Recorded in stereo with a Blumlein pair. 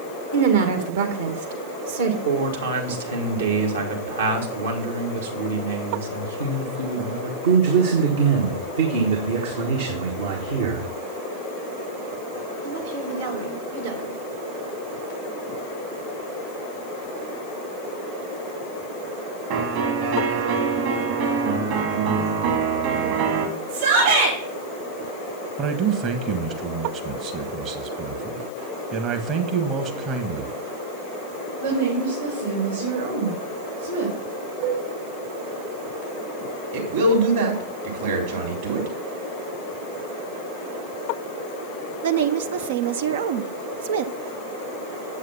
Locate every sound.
0.3 s a woman speaking: 60° right, 1.9 m
2.2 s a man speaking: 65° right, 2 m
7.4 s a man speaking: 60° right, 1.4 m
12.6 s a woman speaking: 70° right, 2.5 m
19.5 s a piano: 50° right, 2.5 m
23.7 s a shout: 50° right, 3.5 m
25.6 s a man speaking: 35° right, 1.4 m
31.6 s a woman speaking: 65° right, 3.5 m
34.6 s dishes clattering: 65° right, 3 m
36.7 s a man speaking: 55° right, 3.5 m
42.0 s a woman speaking: 55° right, 0.6 m